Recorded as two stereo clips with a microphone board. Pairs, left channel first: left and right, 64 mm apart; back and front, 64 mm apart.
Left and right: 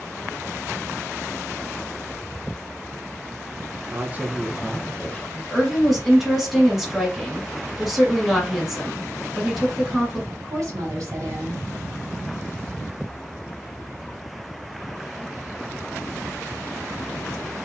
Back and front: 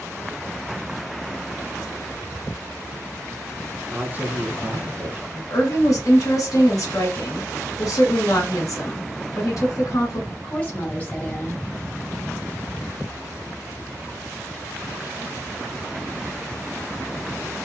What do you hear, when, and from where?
3.9 s a man speaking: 60° right, 0.8 m; by 5.4 s 35° left, 1.0 m
5.5 s a woman speaking: 175° right, 1.9 m
10.3 s a woman speaking: 110° right, 1.9 m